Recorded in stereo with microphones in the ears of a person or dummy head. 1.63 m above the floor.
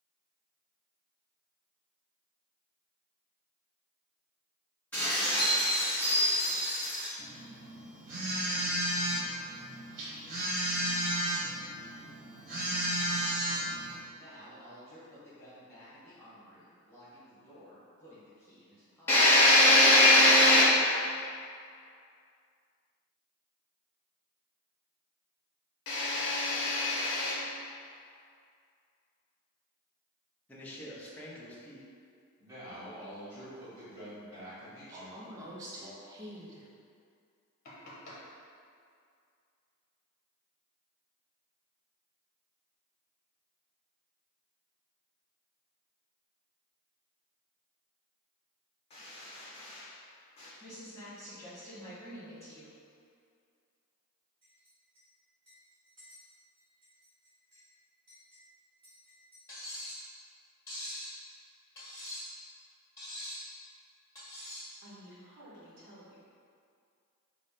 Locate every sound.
4.9 s dishes clattering: 15° left (ahead or behind), 1.9 m
7.2 s a phone buzzing: 45° right (ahead or behind), 1.1 m
14.1 s a man speaking: 20° left (ahead or behind), 1.3 m
19.1 s a drill: 10° left (ahead or behind), 1.0 m
25.9 s a drill: 55° left (ahead or behind), 0.7 m
30.5 s a man speaking: 5° left (ahead or behind), 0.7 m
32.4 s a man speaking: 15° right (ahead or behind), 1.7 m
34.9 s a woman speaking: 25° right (ahead or behind), 0.5 m
37.6 s knocking: 45° left (ahead or behind), 1.0 m
48.9 s a gunshot: 35° left (ahead or behind), 0.7 m
50.6 s a woman speaking: 20° left (ahead or behind), 1.4 m
54.4 s a clink: 20° right (ahead or behind), 1.9 m
59.5 s cutlery clinking: 15° left (ahead or behind), 1.7 m
64.8 s a woman speaking: 55° right (ahead or behind), 0.8 m